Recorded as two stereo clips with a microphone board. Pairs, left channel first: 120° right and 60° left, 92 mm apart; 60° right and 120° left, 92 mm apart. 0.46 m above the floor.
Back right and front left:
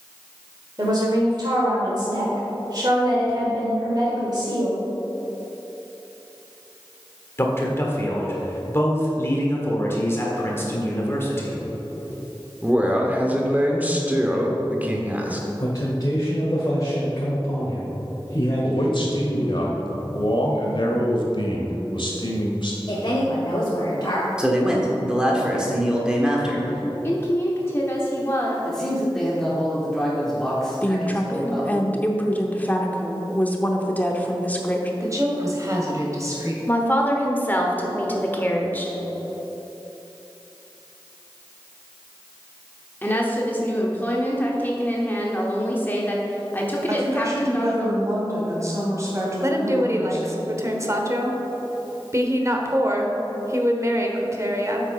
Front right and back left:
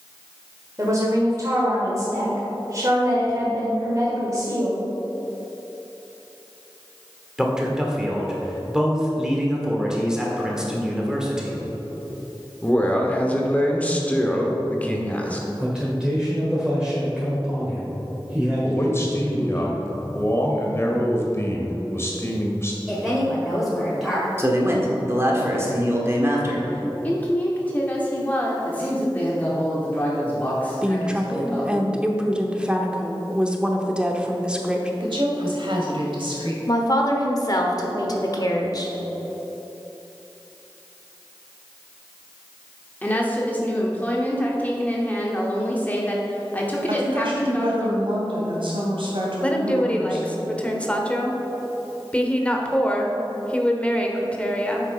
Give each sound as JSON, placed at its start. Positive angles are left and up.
{"t": 0.8, "sound": "a woman speaking", "azimuth_deg": 80, "distance_m": 1.6}
{"t": 7.4, "sound": "a man speaking", "azimuth_deg": -160, "distance_m": 1.6}
{"t": 12.6, "sound": "a man speaking", "azimuth_deg": 0, "distance_m": 1.1}
{"t": 15.6, "sound": "a man speaking", "azimuth_deg": -160, "distance_m": 1.5}
{"t": 18.6, "sound": "a man speaking", "azimuth_deg": -115, "distance_m": 1.6}
{"t": 22.9, "sound": "a woman speaking", "azimuth_deg": -150, "distance_m": 1.5}
{"t": 24.4, "sound": "a man speaking", "azimuth_deg": 135, "distance_m": 1.4}
{"t": 27.0, "sound": "a woman speaking", "azimuth_deg": -110, "distance_m": 0.8}
{"t": 28.6, "sound": "a man speaking", "azimuth_deg": -45, "distance_m": 1.4}
{"t": 30.8, "sound": "a woman speaking", "azimuth_deg": -170, "distance_m": 0.8}
{"t": 35.0, "sound": "a woman speaking", "azimuth_deg": 110, "distance_m": 1.9}
{"t": 36.7, "sound": "a woman speaking", "azimuth_deg": -60, "distance_m": 1.2}
{"t": 43.0, "sound": "a woman speaking", "azimuth_deg": -95, "distance_m": 1.2}
{"t": 46.9, "sound": "a woman speaking", "azimuth_deg": 115, "distance_m": 2.5}
{"t": 49.4, "sound": "a woman speaking", "azimuth_deg": 15, "distance_m": 1.1}